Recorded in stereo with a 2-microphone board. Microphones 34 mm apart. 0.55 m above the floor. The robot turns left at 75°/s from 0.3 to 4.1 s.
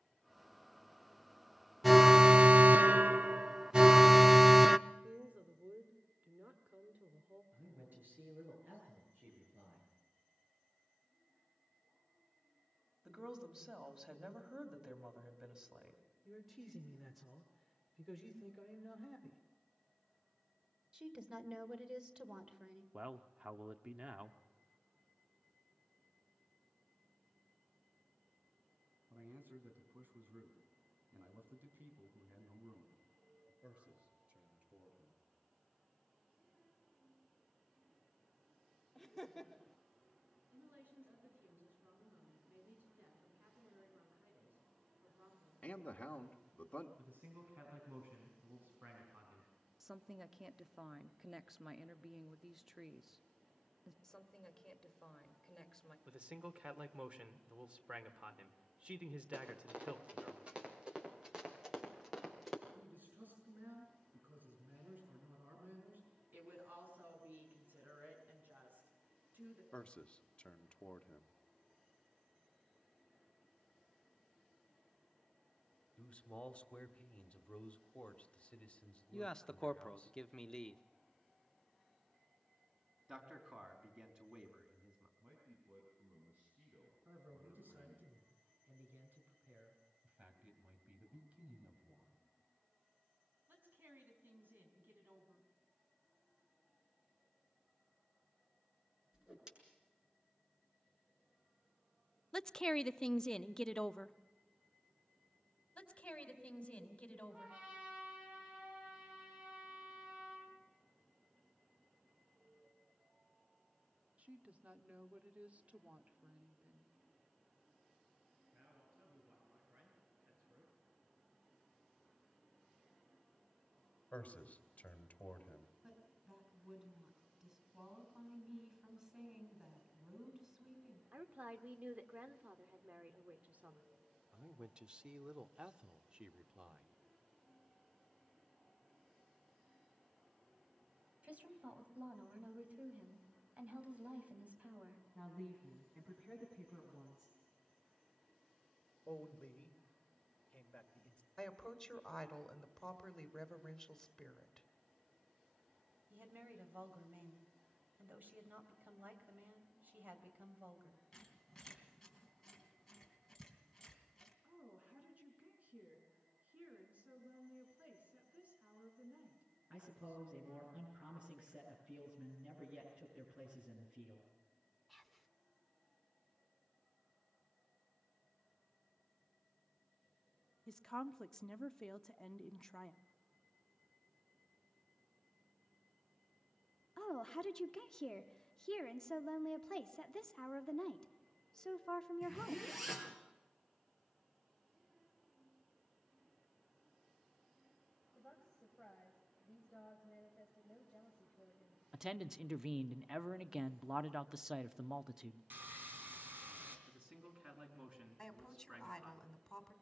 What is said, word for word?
Fools of the wood do not come till the hawk falls. I went to see little Ethel, she replied. The girls themselves had never heard that their mother had been a slave. You are teasing me, that's all, because you think I am not happy. She does not know what it is to want for any. Well, how will it be now? I answered that the push was rude, and I left it to people who had no room. Ursus turned toward her. Inhalations of the fumes from the mummy may lead to death of capillary bronchitis or bronchitis. And the hound, the thun- With a single cat-like motion, the wolf sprang upon him. Something I can't define connects my inner being with these trees. Something I can't define connects my... With a single cat-like motion, the wolf sprang upon him, sheathing his dagger to the hilt. Do you distrust the man because his manners are not our manners? It would also be considerate and just to the... Ursus turned toward him. Two small square panes of rose quartz the citizens... You asked the corporal to give me leave. Doctor Carr began to waver in his mind. Might be blood from a mosquito. Barbrody decided to move and began to prepare. In fact, it might be the beginning of one. Let's carry the things in and get it over. Let's carry the things in and get it over. Let's carry the things in and get it over. She does not know what it is to want for anything. Now tell me what, my friend. That's true. Ursus turned toward him. But that would not disqualify me from saying that rude sweeping. I replied we knew that grandfather had married a Rachel Somerville. I went to see little Ethel, she replied. Tristram fought with Blaanor and overthrew him, and held his life in this power. Now leave me, and prepare the paper at once. Old lady, came back the instant. I approach your idol in the properly reverential spirit. He had married a vulgar man, and though she had not become like the man, she had become vulgar. Oh, how did you get here? Here in so lonely a place at this hour of the night? I suppose a more unpromising set of fieldsmen never yet took their places in the field. Yes. His conflicts never fail to end in triumph. Oh, how did you get here? Here in so lonely a place at this hour of the night? So far from your home? To Buck's surprise, these dogs manifested no jealousy toward him. Attendants intervened and ever and again blotted out the sight of the multitude. With a single cat-like motion, I approach your idol in the proper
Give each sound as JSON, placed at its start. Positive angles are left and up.
{"t": 1.8, "sound": "an alarm", "azimuth_deg": 0, "distance_m": 0.5}
{"t": 4.9, "sound": "a woman speaking", "side_deg": -50, "distance_m": 1.8}
{"t": 7.5, "sound": "a man speaking", "side_deg": -70, "distance_m": 9.0}
{"t": 13.1, "sound": "a woman speaking", "side_deg": -25, "distance_m": 3.0}
{"t": 16.2, "sound": "a man speaking", "side_deg": -5, "distance_m": 2.0}
{"t": 20.9, "sound": "a woman speaking", "side_deg": -25, "distance_m": 2.0}
{"t": 22.9, "sound": "a man speaking", "side_deg": -40, "distance_m": 1.0}
{"t": 29.1, "sound": "a man speaking", "side_deg": -75, "distance_m": 4.0}
{"t": 33.6, "sound": "a man speaking", "side_deg": -40, "distance_m": 9.0}
{"t": 39.0, "sound": "laughter", "side_deg": 5, "distance_m": 1.2}
{"t": 40.5, "sound": "a woman speaking", "side_deg": -80, "distance_m": 7.5}
{"t": 45.6, "sound": "a man speaking", "side_deg": 40, "distance_m": 1.0}
{"t": 47.0, "sound": "a man speaking", "side_deg": -80, "distance_m": 5.0}
{"t": 49.8, "sound": "a woman speaking", "side_deg": -10, "distance_m": 0.6}
{"t": 54.0, "sound": "a woman speaking", "side_deg": 10, "distance_m": 1.9}
{"t": 56.1, "sound": "a man speaking", "side_deg": -35, "distance_m": 1.7}
{"t": 59.3, "sound": "running footsteps", "side_deg": -50, "distance_m": 6.5}
{"t": 62.7, "sound": "a man speaking", "side_deg": -70, "distance_m": 7.0}
{"t": 66.3, "sound": "a woman speaking", "side_deg": -65, "distance_m": 7.0}
{"t": 69.7, "sound": "a man speaking", "side_deg": 30, "distance_m": 0.9}
{"t": 76.0, "sound": "a man speaking", "side_deg": 35, "distance_m": 1.6}
{"t": 79.1, "sound": "a man speaking", "side_deg": 20, "distance_m": 0.8}
{"t": 83.1, "sound": "a man speaking", "side_deg": -30, "distance_m": 4.0}
{"t": 85.2, "sound": "a man speaking", "side_deg": -60, "distance_m": 6.0}
{"t": 87.0, "sound": "a man speaking", "side_deg": -70, "distance_m": 5.5}
{"t": 90.0, "sound": "a man speaking", "side_deg": -40, "distance_m": 4.0}
{"t": 93.5, "sound": "a woman speaking", "side_deg": -75, "distance_m": 5.5}
{"t": 99.1, "sound": "a whoosh", "side_deg": -25, "distance_m": 7.0}
{"t": 102.3, "sound": "a woman speaking", "side_deg": 20, "distance_m": 0.6}
{"t": 105.8, "sound": "a woman speaking", "side_deg": 30, "distance_m": 4.0}
{"t": 107.3, "sound": "a trumpet", "side_deg": -50, "distance_m": 9.0}
{"t": 114.2, "sound": "a woman speaking", "side_deg": -45, "distance_m": 1.4}
{"t": 118.5, "sound": "a man speaking", "side_deg": -70, "distance_m": 8.5}
{"t": 124.1, "sound": "a man speaking", "side_deg": 45, "distance_m": 2.5}
{"t": 125.8, "sound": "a woman speaking", "side_deg": -20, "distance_m": 6.0}
{"t": 131.1, "sound": "a woman speaking", "side_deg": -50, "distance_m": 1.6}
{"t": 134.3, "sound": "a man speaking", "side_deg": -30, "distance_m": 0.9}
{"t": 141.2, "sound": "a woman speaking", "side_deg": -45, "distance_m": 3.0}
{"t": 145.2, "sound": "a woman speaking", "side_deg": -20, "distance_m": 5.0}
{"t": 149.1, "sound": "a man speaking", "side_deg": 30, "distance_m": 2.0}
{"t": 151.4, "sound": "a woman speaking", "side_deg": 5, "distance_m": 2.0}
{"t": 156.1, "sound": "a woman speaking", "side_deg": -65, "distance_m": 3.5}
{"t": 161.1, "sound": "a squeak", "side_deg": 10, "distance_m": 3.0}
{"t": 164.4, "sound": "a woman speaking", "side_deg": -45, "distance_m": 6.0}
{"t": 169.7, "sound": "a man speaking", "side_deg": -40, "distance_m": 7.0}
{"t": 174.9, "sound": "whispering", "side_deg": -5, "distance_m": 1.4}
{"t": 180.7, "sound": "a woman speaking", "side_deg": 15, "distance_m": 0.6}
{"t": 187.0, "sound": "a woman speaking", "side_deg": 15, "distance_m": 1.0}
{"t": 192.2, "sound": "a zipper", "side_deg": -5, "distance_m": 3.0}
{"t": 198.2, "sound": "a woman speaking", "side_deg": 10, "distance_m": 3.0}
{"t": 201.9, "sound": "a man speaking", "side_deg": -15, "distance_m": 0.7}
{"t": 205.5, "sound": "sawing", "side_deg": -80, "distance_m": 3.5}
{"t": 206.9, "sound": "a man speaking", "side_deg": -35, "distance_m": 5.0}
{"t": 208.2, "sound": "a woman speaking", "side_deg": 15, "distance_m": 2.0}